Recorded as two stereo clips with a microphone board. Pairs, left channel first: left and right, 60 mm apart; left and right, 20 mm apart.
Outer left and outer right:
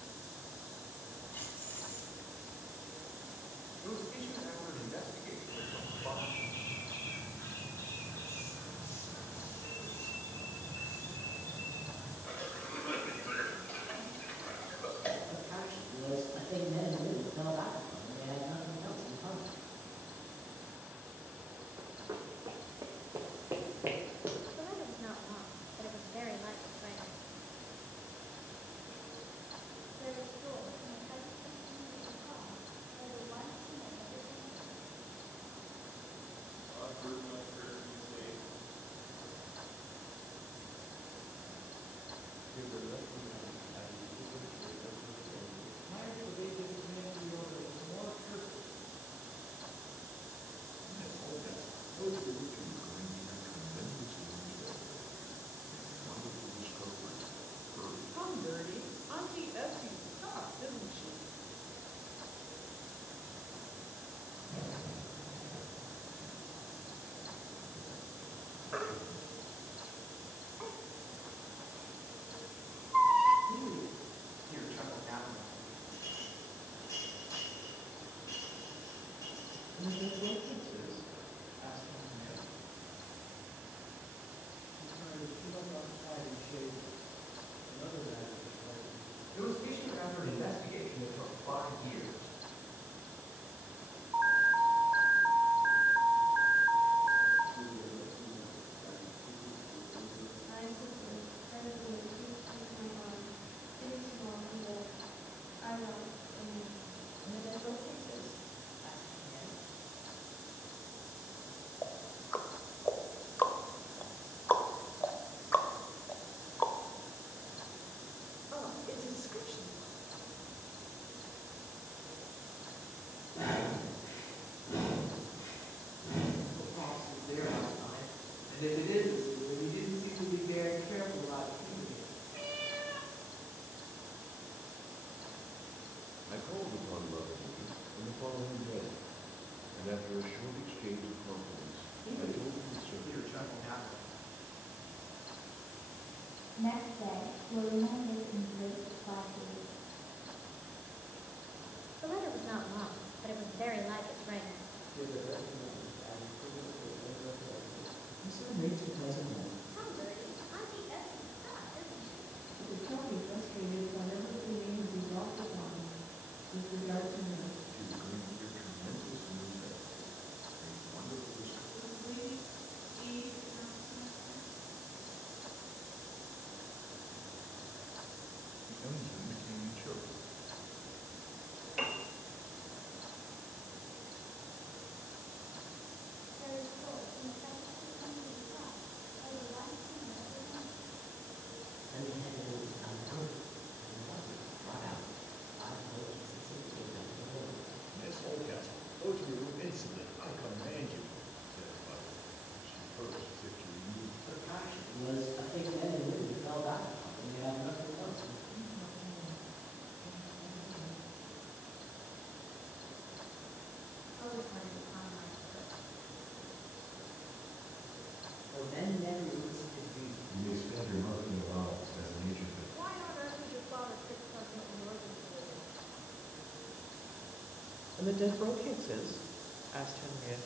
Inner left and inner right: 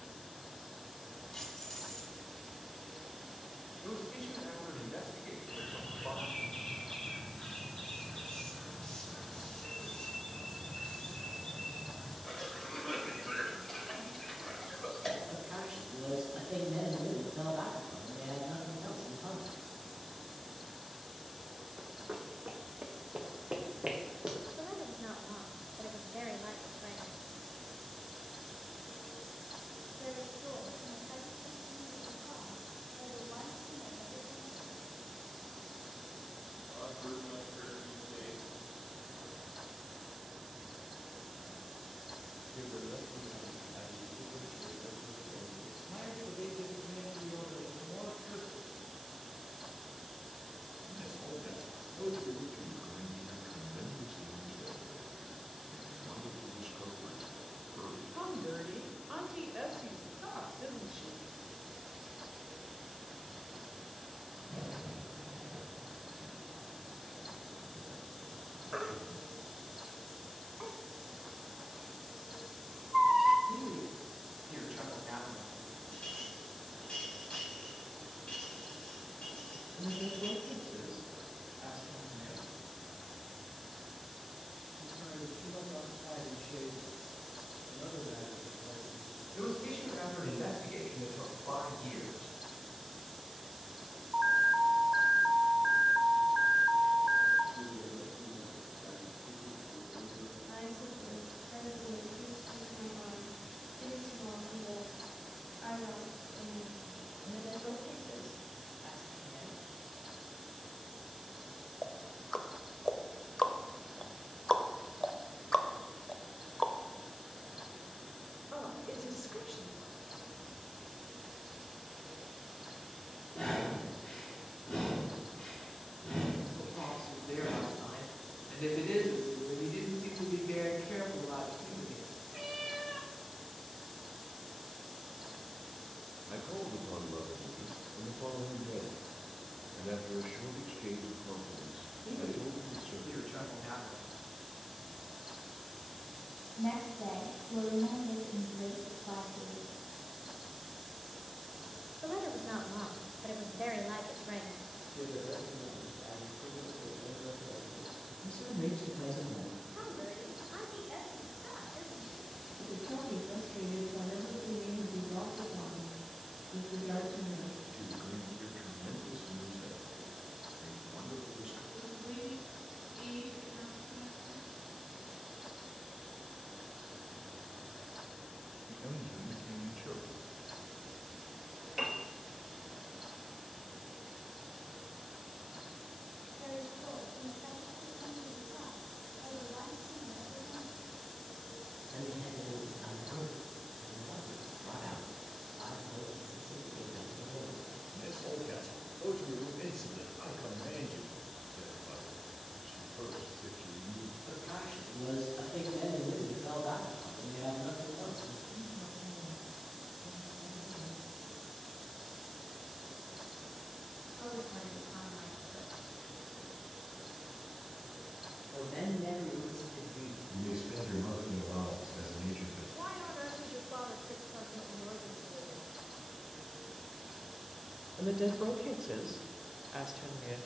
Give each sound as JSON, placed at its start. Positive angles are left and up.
{"t": 1.3, "sound": "keys jangling", "side_deg": 35, "distance_m": 1.8}
{"t": 3.8, "sound": "a man speaking", "side_deg": 10, "distance_m": 1.3}
{"t": 5.5, "sound": "a bird", "side_deg": 45, "distance_m": 2.0}
{"t": 12.2, "sound": "a cough", "side_deg": 25, "distance_m": 1.6}
{"t": 15.3, "sound": "a man speaking", "side_deg": -45, "distance_m": 3.0}
{"t": 21.8, "sound": "running footsteps", "side_deg": -65, "distance_m": 1.3}
{"t": 24.6, "sound": "a woman speaking", "side_deg": -15, "distance_m": 0.9}
{"t": 30.0, "sound": "a woman speaking", "side_deg": -30, "distance_m": 1.5}
{"t": 36.7, "sound": "a man speaking", "side_deg": -15, "distance_m": 4.5}
{"t": 42.5, "sound": "a man speaking", "side_deg": -20, "distance_m": 1.3}
{"t": 45.9, "sound": "a man speaking", "side_deg": 45, "distance_m": 1.6}
{"t": 50.9, "sound": "a man speaking", "side_deg": -40, "distance_m": 2.5}
{"t": 52.5, "sound": "a man speaking", "side_deg": -20, "distance_m": 1.1}
{"t": 58.1, "sound": "a woman speaking", "side_deg": -20, "distance_m": 1.2}
{"t": 64.5, "sound": "a crack", "side_deg": 5, "distance_m": 2.0}
{"t": 68.7, "sound": "a baby crying", "side_deg": -10, "distance_m": 0.8}
{"t": 73.5, "sound": "a man speaking", "side_deg": -35, "distance_m": 2.0}
{"t": 75.9, "sound": "a clink", "side_deg": 65, "distance_m": 4.0}
{"t": 79.8, "sound": "a woman speaking", "side_deg": -55, "distance_m": 1.8}
{"t": 84.8, "sound": "a man speaking", "side_deg": 40, "distance_m": 1.8}
{"t": 89.3, "sound": "a man speaking", "side_deg": 50, "distance_m": 4.0}
{"t": 94.1, "sound": "an alarm", "side_deg": -30, "distance_m": 0.6}
{"t": 97.5, "sound": "a man speaking", "side_deg": 70, "distance_m": 3.5}
{"t": 100.5, "sound": "a woman speaking", "side_deg": 25, "distance_m": 2.5}
{"t": 107.2, "sound": "a woman speaking", "side_deg": 20, "distance_m": 1.6}
{"t": 111.8, "sound": "ticking", "side_deg": 35, "distance_m": 0.6}
{"t": 118.5, "sound": "a woman speaking", "side_deg": 5, "distance_m": 1.4}
{"t": 123.3, "sound": "breathing", "side_deg": 55, "distance_m": 3.5}
{"t": 126.6, "sound": "a woman speaking", "side_deg": 70, "distance_m": 3.0}
{"t": 132.3, "sound": "a cat meowing", "side_deg": -45, "distance_m": 4.5}
{"t": 136.3, "sound": "a man speaking", "side_deg": -20, "distance_m": 0.9}
{"t": 142.0, "sound": "a man speaking", "side_deg": 20, "distance_m": 3.5}
{"t": 146.6, "sound": "a woman speaking", "side_deg": 45, "distance_m": 2.5}
{"t": 152.0, "sound": "a woman speaking", "side_deg": -20, "distance_m": 0.9}
{"t": 154.9, "sound": "a man speaking", "side_deg": 10, "distance_m": 1.2}
{"t": 158.2, "sound": "a man speaking", "side_deg": 75, "distance_m": 3.5}
{"t": 159.7, "sound": "a woman speaking", "side_deg": 0, "distance_m": 1.3}
{"t": 162.6, "sound": "a woman speaking", "side_deg": 35, "distance_m": 4.5}
{"t": 167.7, "sound": "a man speaking", "side_deg": -40, "distance_m": 1.6}
{"t": 171.7, "sound": "a woman speaking", "side_deg": 40, "distance_m": 4.0}
{"t": 178.7, "sound": "a man speaking", "side_deg": -5, "distance_m": 1.0}
{"t": 181.8, "sound": "a piano", "side_deg": -5, "distance_m": 1.4}
{"t": 186.4, "sound": "a woman speaking", "side_deg": -35, "distance_m": 2.5}
{"t": 191.9, "sound": "a man speaking", "side_deg": -45, "distance_m": 2.0}
{"t": 197.9, "sound": "a man speaking", "side_deg": 5, "distance_m": 1.7}
{"t": 204.3, "sound": "a man speaking", "side_deg": 40, "distance_m": 4.0}
{"t": 208.5, "sound": "a woman speaking", "side_deg": -35, "distance_m": 3.0}
{"t": 214.1, "sound": "a woman speaking", "side_deg": 10, "distance_m": 3.5}
{"t": 218.5, "sound": "a man speaking", "side_deg": 5, "distance_m": 2.0}
{"t": 220.3, "sound": "a man speaking", "side_deg": -55, "distance_m": 3.5}
{"t": 222.8, "sound": "a woman speaking", "side_deg": -30, "distance_m": 1.0}
{"t": 228.0, "sound": "a woman speaking", "side_deg": -20, "distance_m": 0.9}